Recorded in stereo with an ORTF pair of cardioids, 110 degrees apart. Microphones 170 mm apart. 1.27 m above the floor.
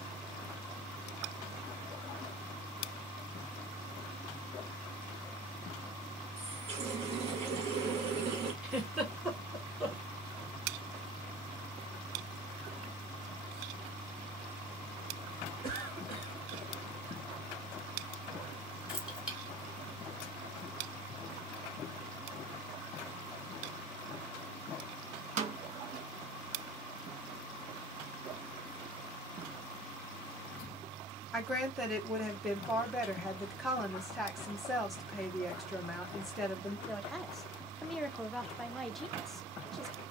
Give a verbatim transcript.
I grant that it would have been far better had the colonists taxed themselves to pay the extra amount instead of them. Like us, a miracle wrought by my genius, which is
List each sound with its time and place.
6.4 s a running tap: 40° right, 1.1 m
8.6 s a giggle: 5° right, 1.2 m
15.6 s a cough: 70° right, 1.5 m
18.9 s keys jangling: 5° right, 1.5 m
25.4 s a snare drum: 45° right, 0.7 m
31.3 s a woman speaking: straight ahead, 1.2 m
36.9 s a woman speaking: straight ahead, 0.7 m